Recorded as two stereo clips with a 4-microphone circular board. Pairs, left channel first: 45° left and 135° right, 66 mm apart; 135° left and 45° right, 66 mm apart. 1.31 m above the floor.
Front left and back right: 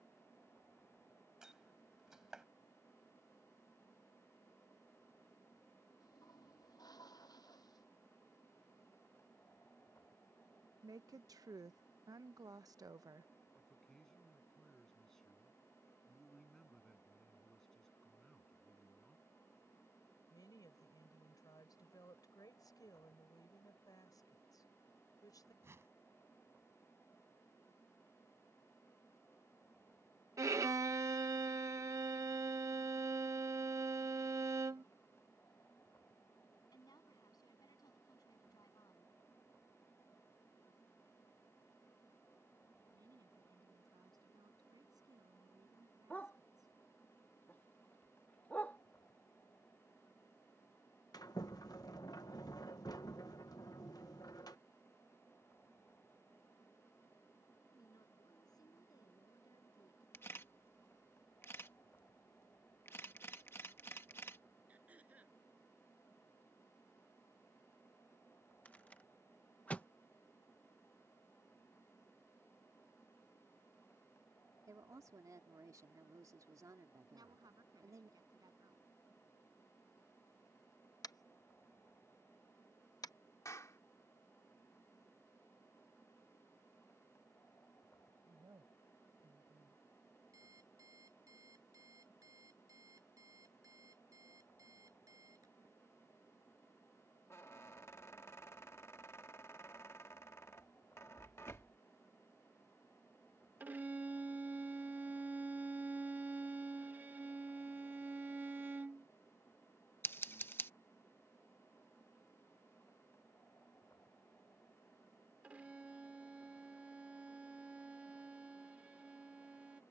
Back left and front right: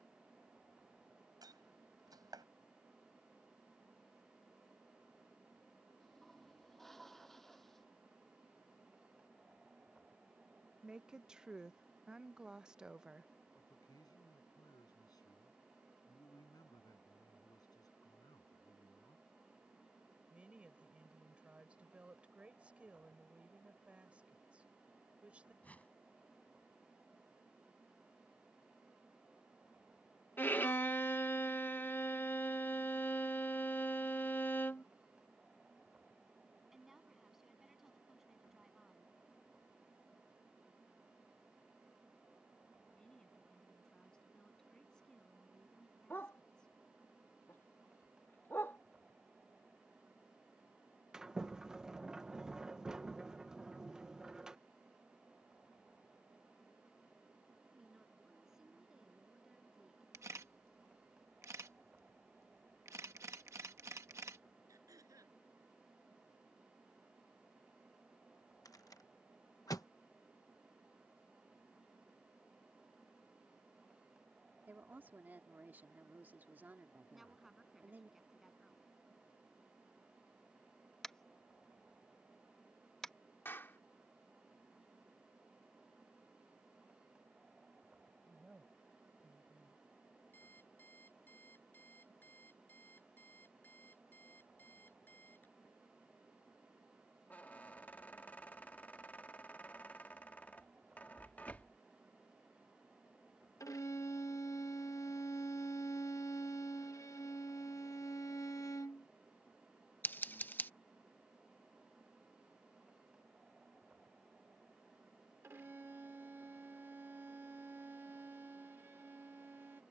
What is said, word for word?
Naked truth, unglossed over. Occasional prayers, monsieur. You will remember that man who has just gone out, will you not? Many of the Indian tribes developed great skill in the weaving of baskets, which the They were also in admiration how Moses was honored by God. Now we'll have our and they after that early. No, Penny breathed.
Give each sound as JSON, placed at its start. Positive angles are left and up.
{"t": 1.4, "sound": "a door slam", "azimuth_deg": -55}
{"t": 6.0, "sound": "a toilet flushing", "azimuth_deg": 50}
{"t": 10.8, "sound": "a woman speaking", "azimuth_deg": -120}
{"t": 13.6, "sound": "a man speaking", "azimuth_deg": 125}
{"t": 20.3, "sound": "a woman speaking", "azimuth_deg": 25}
{"t": 25.6, "sound": "a whoosh", "azimuth_deg": -165}
{"t": 30.4, "sound": "a violin", "azimuth_deg": -165}
{"t": 36.7, "sound": "a woman speaking", "azimuth_deg": 40}
{"t": 42.9, "sound": "a woman speaking", "azimuth_deg": -145}
{"t": 46.1, "sound": "a dog barking", "azimuth_deg": 95}
{"t": 51.1, "sound": "a sliding door", "azimuth_deg": 35}
{"t": 57.7, "sound": "a woman speaking", "azimuth_deg": 40}
{"t": 60.1, "sound": "a camera shutter", "azimuth_deg": -5}
{"t": 64.7, "sound": "throat clearing", "azimuth_deg": -70}
{"t": 68.7, "sound": "a rattle", "azimuth_deg": 110}
{"t": 74.7, "sound": "a woman speaking", "azimuth_deg": -105}
{"t": 77.1, "sound": "a woman speaking", "azimuth_deg": -130}
{"t": 81.0, "sound": "tapping", "azimuth_deg": 55}
{"t": 83.5, "sound": "a clap", "azimuth_deg": 80}
{"t": 88.3, "sound": "a woman speaking", "azimuth_deg": -130}
{"t": 90.3, "sound": "an alarm clock", "azimuth_deg": -165}
{"t": 97.3, "sound": "a squeak", "azimuth_deg": 75}
{"t": 103.6, "sound": "a violin", "azimuth_deg": 165}
{"t": 110.0, "sound": "scissors", "azimuth_deg": 85}
{"t": 115.4, "sound": "a violin", "azimuth_deg": -75}